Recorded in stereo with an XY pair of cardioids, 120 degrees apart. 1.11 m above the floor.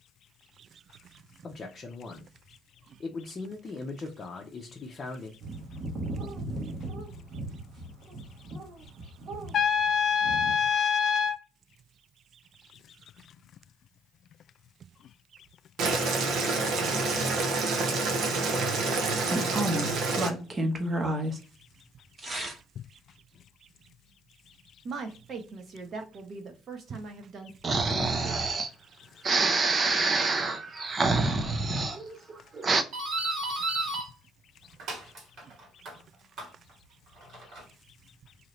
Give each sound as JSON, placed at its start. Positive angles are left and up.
{"t": 1.4, "sound": "a man speaking", "azimuth_deg": 30, "distance_m": 0.7}
{"t": 5.4, "sound": "a bird", "azimuth_deg": -60, "distance_m": 1.1}
{"t": 9.5, "sound": "a trumpet", "azimuth_deg": 45, "distance_m": 0.5}
{"t": 15.8, "sound": "boiling", "azimuth_deg": -65, "distance_m": 0.8}
{"t": 19.3, "sound": "a woman speaking", "azimuth_deg": -30, "distance_m": 0.9}
{"t": 22.2, "sound": "tearing paper", "azimuth_deg": -30, "distance_m": 1.1}
{"t": 24.9, "sound": "a woman speaking", "azimuth_deg": -50, "distance_m": 0.9}
{"t": 27.6, "sound": "snoring", "azimuth_deg": -35, "distance_m": 0.5}
{"t": 32.9, "sound": "a doorbell", "azimuth_deg": -65, "distance_m": 1.7}